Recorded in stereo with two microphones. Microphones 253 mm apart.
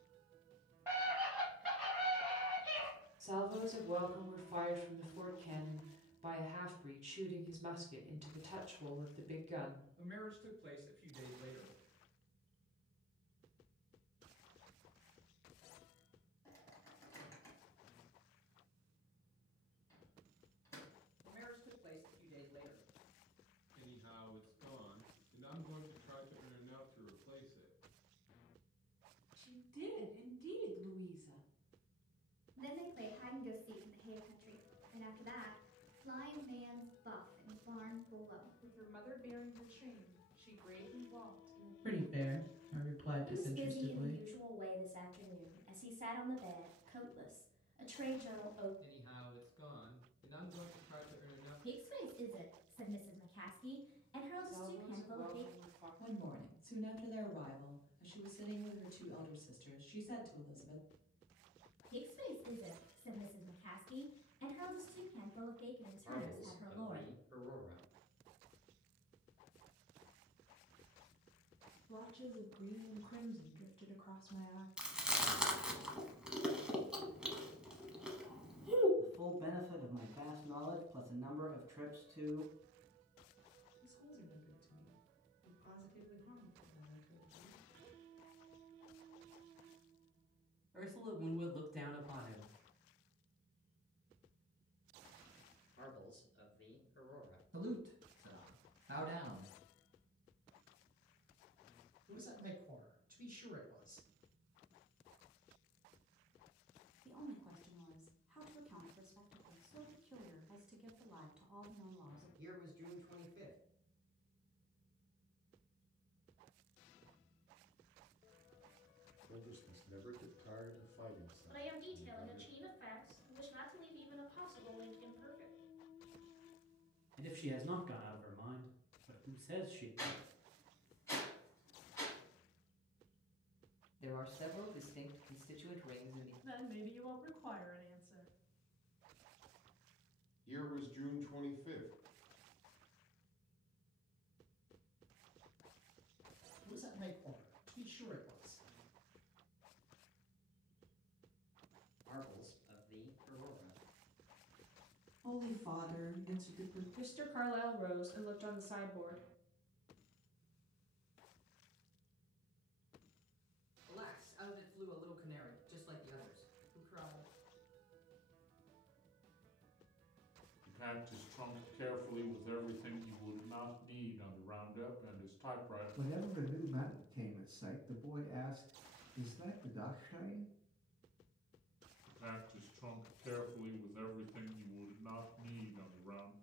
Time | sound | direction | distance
0.9 | a scream | 10° right (ahead or behind) | 1.1 m
3.2 | a woman speaking | 30° right (ahead or behind) | 1.2 m
10.0 | a man speaking | 40° right (ahead or behind) | 2 m
16.4 | a microwave | 10° left (ahead or behind) | 1.5 m
21.2 | a man speaking | 20° right (ahead or behind) | 1.1 m
23.8 | a man speaking | 40° left (ahead or behind) | 2.5 m
29.4 | a woman speaking | 40° right (ahead or behind) | 1.5 m
32.6 | a woman speaking | 45° right (ahead or behind) | 1.9 m
38.6 | a woman speaking | 5° right (ahead or behind) | 2.5 m
41.8 | a woman speaking | 25° right (ahead or behind) | 2 m
43.3 | a woman speaking | 30° right (ahead or behind) | 1.3 m
48.8 | a man speaking | 15° left (ahead or behind) | 1.8 m
51.6 | a woman speaking | 20° left (ahead or behind) | 1.3 m
54.4 | a woman speaking | 25° right (ahead or behind) | 1.3 m
56.0 | a woman speaking | 40° left (ahead or behind) | 1.9 m
61.9 | a woman speaking | 30° left (ahead or behind) | 2.5 m
66.0 | a man speaking | 5° right (ahead or behind) | 2.5 m
71.9 | a woman speaking | 20° left (ahead or behind) | 1.3 m
74.8 | chewing | 5° right (ahead or behind) | 0.8 m
79.0 | a man speaking | 10° right (ahead or behind) | 1.8 m
83.8 | a woman speaking | 45° left (ahead or behind) | 2.5 m
90.7 | a man speaking | centre (ahead or behind) | 1.6 m
95.8 | a man speaking | 50° left (ahead or behind) | 2 m
97.5 | a man speaking | 50° right (ahead or behind) | 1.7 m
102.1 | a man speaking | 35° right (ahead or behind) | 2 m
107.0 | a woman speaking | 5° right (ahead or behind) | 1.8 m
112.4 | a man speaking | 45° right (ahead or behind) | 2.5 m
119.3 | a man speaking | 50° left (ahead or behind) | 2.5 m
121.5 | a woman speaking | 45° left (ahead or behind) | 2 m
127.2 | a man speaking | 40° right (ahead or behind) | 1.2 m
130.0 | a whoosh | 10° left (ahead or behind) | 1.2 m
134.0 | a man speaking | 25° left (ahead or behind) | 1.0 m
136.4 | a woman speaking | 10° left (ahead or behind) | 1.5 m
140.5 | a man speaking | 25° left (ahead or behind) | 1.5 m
146.7 | a man speaking | 10° right (ahead or behind) | 1.7 m
152.1 | a man speaking | 35° left (ahead or behind) | 1.6 m
155.2 | a woman speaking | 15° right (ahead or behind) | 1.4 m
157.0 | a woman speaking | 25° right (ahead or behind) | 1.3 m
163.9 | a man speaking | 15° right (ahead or behind) | 2.0 m
170.7 | a man speaking | 15° left (ahead or behind) | 1.5 m
176.0 | a man speaking | 20° right (ahead or behind) | 1.6 m
182.1 | a man speaking | 5° right (ahead or behind) | 1.4 m